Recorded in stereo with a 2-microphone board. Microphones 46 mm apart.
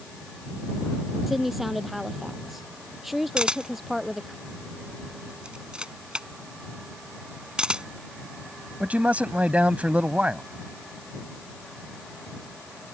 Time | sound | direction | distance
1.3 | a woman speaking | 5° right (ahead or behind) | ?
3.4 | a camera shutter | 20° right (ahead or behind) | ?
8.8 | a man speaking | 30° right (ahead or behind) | ?